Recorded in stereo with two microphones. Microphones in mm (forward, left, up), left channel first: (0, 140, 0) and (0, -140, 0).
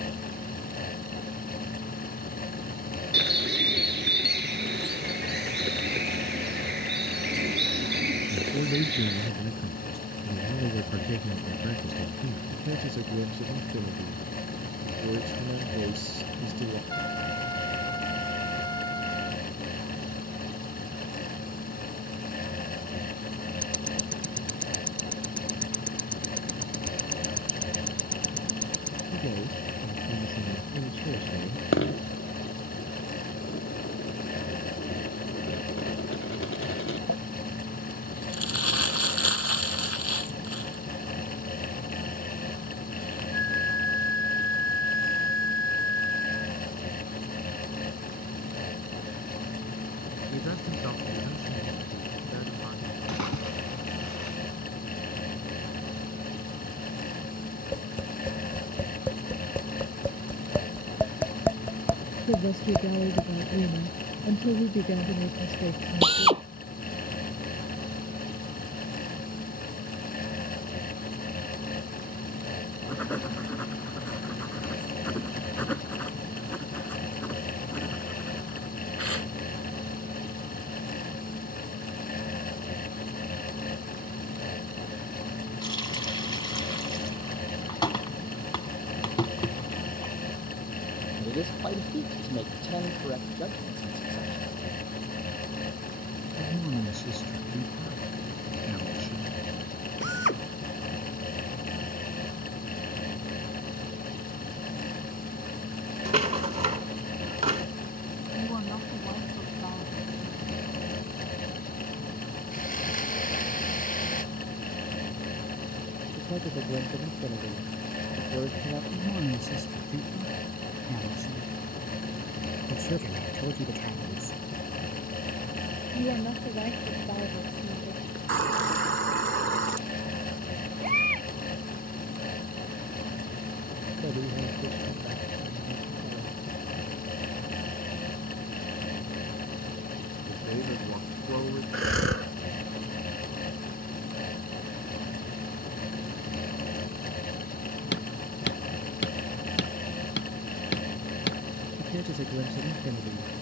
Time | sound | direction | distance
3.1 | a bird | 40° right (ahead or behind) | ?
8.3 | a man speaking | 35° left (ahead or behind) | ?
12.5 | a man speaking | 60° right (ahead or behind) | ?
16.9 | a trumpet | 15° left (ahead or behind) | ?
23.6 | ticking | 5° left (ahead or behind) | ?
29.1 | a man speaking | 45° left (ahead or behind) | ?
31.7 | a dropped coin | 50° left (ahead or behind) | ?
37.1 | crumpling | 60° left (ahead or behind) | ?
43.3 | a flute | 70° left (ahead or behind) | ?
50.3 | a man speaking | 75° left (ahead or behind) | ?
53.1 | a splash | 90° left | ?
57.7 | tapping | 5° left (ahead or behind) | ?
62.3 | a woman speaking | 45° left (ahead or behind) | ?
66.0 | a drill | 20° right (ahead or behind) | ?
72.9 | writing | 5° left (ahead or behind) | ?
79.0 | tearing paper | 55° right (ahead or behind) | ?
85.6 | a running tap | 15° left (ahead or behind) | ?
91.2 | a man speaking | 15° left (ahead or behind) | ?
96.4 | a man speaking | centre (ahead or behind) | ?
100.0 | a drill | 40° left (ahead or behind) | ?
106.0 | a rattle | 25° right (ahead or behind) | ?
108.4 | a woman speaking | 20° left (ahead or behind) | ?
112.5 | sawing | 30° left (ahead or behind) | ?
116.2 | a man speaking | 5° left (ahead or behind) | ?
118.9 | a man speaking | 10° left (ahead or behind) | ?
122.7 | a woman speaking | 30° left (ahead or behind) | ?
125.9 | a woman speaking | 30° left (ahead or behind) | ?
128.2 | a hiss | 45° right (ahead or behind) | ?
130.8 | a baby crying | 30° right (ahead or behind) | ?
134.0 | a man speaking | 40° right (ahead or behind) | ?
140.3 | a man speaking | 70° left (ahead or behind) | ?
141.7 | breathing | 50° right (ahead or behind) | ?
147.9 | hammering | 40° left (ahead or behind) | ?
151.8 | a man speaking | 40° right (ahead or behind) | ?